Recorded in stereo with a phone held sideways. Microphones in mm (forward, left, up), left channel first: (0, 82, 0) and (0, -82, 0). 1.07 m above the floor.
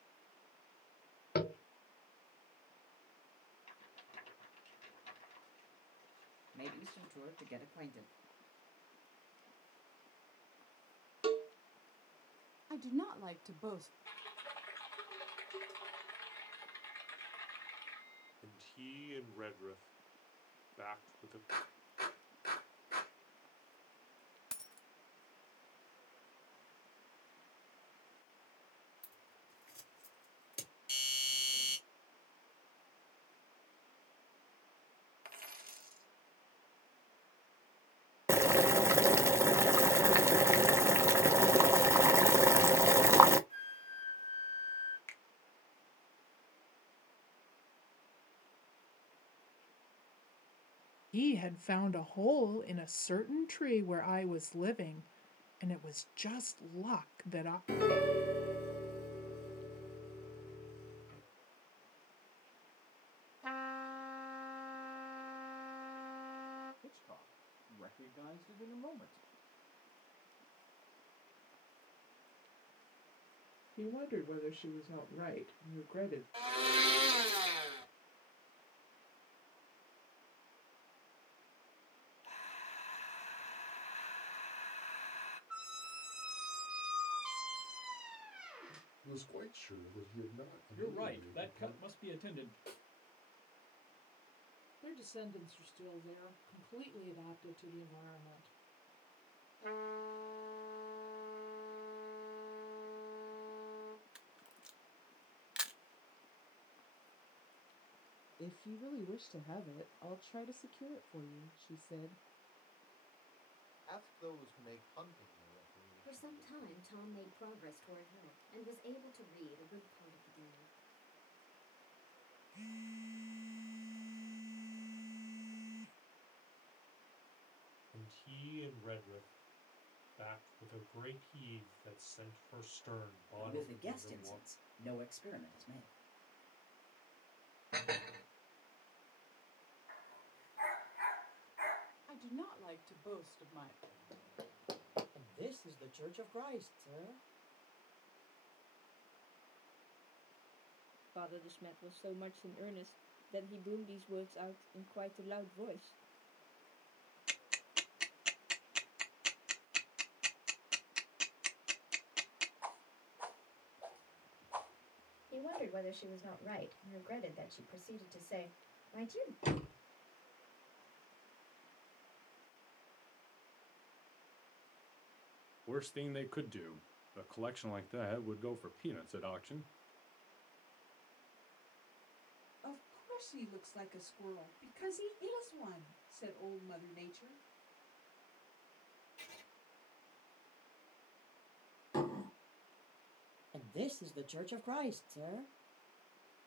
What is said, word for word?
Made Eastern tour to get acquainted. I do not like to boast. And he and Redruth backed with a... He had found a hole in a certain tree where I was living, and it was just luck that I... Hitchcock recognized it in a moment. He wondered whether she was not right and regretted... was quite sure that he had not. You're right. That cut must be attended. Their descendants are still there, completely adapted to the environment. If you really wish to have it, I'll try to secure it for you, she said. Ask those who make hunting. For some time, Tom made progress toward her, and was able to read a good part of the day. And he and Redruth backed with a great heave that sent her stern body. With the guest incense, no experiment is made. I do not like to boast of my... This is the Church of Christ, sir. Father De Smet was so much in earnest that he boomed these words out in quite a loud voice. He wondered whether she was not right, and regretted that she proceeded to say, "My dear..." Worst thing they could do. A collection like that would go for peanuts at auction. Of course he looks like a squirrel, because he is one, said Old Mother Nature. And this is the Church of Christ, sir.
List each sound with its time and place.
1.4 s tapping: 75° left (ahead or behind), 0.7 m
3.7 s a rattle: 45° left (ahead or behind), 2.5 m
6.5 s a man speaking: 85° right, 0.9 m
11.2 s a cowbell: 35° right (ahead or behind), 0.5 m
12.7 s a woman speaking: 20° right (ahead or behind), 0.6 m
14.1 s typing on a keyboard: 20° left (ahead or behind), 0.8 m
18.4 s a man speaking: centre (ahead or behind), 1.1 m
21.5 s a clap: 65° left (ahead or behind), 3 m
24.5 s a dropped coin: 5° left (ahead or behind), 0.5 m
29.0 s scissors: 75° left (ahead or behind), 2.5 m
30.9 s a doorbell: 65° left (ahead or behind), 2.5 m
35.2 s a dropped coin: 60° right (ahead or behind), 1.0 m
38.3 s boiling: 15° right (ahead or behind), 0.5 m
43.5 s a flute: 35° left (ahead or behind), 2.0 m
45.1 s a finger snap: 15° left (ahead or behind), 1.0 m
51.1 s a woman speaking: 60° left (ahead or behind), 0.5 m
57.7 s a piano: 80° left, 3 m
63.4 s a trumpet: 5° right (ahead or behind), 1.1 m
66.8 s a man speaking: 30° left (ahead or behind), 0.9 m
73.8 s a woman speaking: 65° left (ahead or behind), 0.9 m
76.3 s a blender: 35° right (ahead or behind), 1.6 m
82.2 s breathing: 40° left (ahead or behind), 0.5 m
85.5 s a squeak: 5° right (ahead or behind), 0.7 m
89.0 s a man speaking: 80° left, 3 m
90.8 s a man speaking: 65° left (ahead or behind), 1.7 m
92.7 s a snare drum: 75° left (ahead or behind), 2.5 m
94.8 s a woman speaking: 40° left (ahead or behind), 2.5 m
99.6 s a trumpet: 70° left (ahead or behind), 1.9 m
104.2 s a camera shutter: 5° right (ahead or behind), 0.7 m
108.4 s a woman speaking: 30° left (ahead or behind), 0.6 m
113.9 s a man speaking: 25° left (ahead or behind), 1.8 m
116.0 s a woman speaking: 75° left (ahead or behind), 1.9 m
122.5 s a phone buzzing: 20° right (ahead or behind), 0.7 m
127.9 s a man speaking: 40° left (ahead or behind), 2.5 m
133.4 s a man speaking: 60° left (ahead or behind), 2.5 m
137.7 s dishes clattering: 70° right (ahead or behind), 0.9 m
139.9 s a dog barking: 80° left, 3 m
142.1 s a woman speaking: 20° left (ahead or behind), 1.7 m
143.8 s running footsteps: 15° right (ahead or behind), 1.0 m; by 145.1 s 30° right (ahead or behind), 1.4 m
145.2 s a man speaking: 35° right (ahead or behind), 1.4 m
151.2 s a woman speaking: 40° right (ahead or behind), 0.7 m
157.3 s ticking: 5° right (ahead or behind), 0.7 m
162.6 s a whoosh: 10° right (ahead or behind), 0.5 m
165.3 s a woman speaking: 70° left (ahead or behind), 3 m
169.4 s a door slam: 50° left (ahead or behind), 3 m
175.7 s a man speaking: centre (ahead or behind), 0.7 m
182.6 s a woman speaking: 85° left, 3 m
189.2 s writing: 45° left (ahead or behind), 2 m
191.9 s dishes clattering: 25° left (ahead or behind), 1.8 m
193.5 s a man speaking: 35° right (ahead or behind), 1.0 m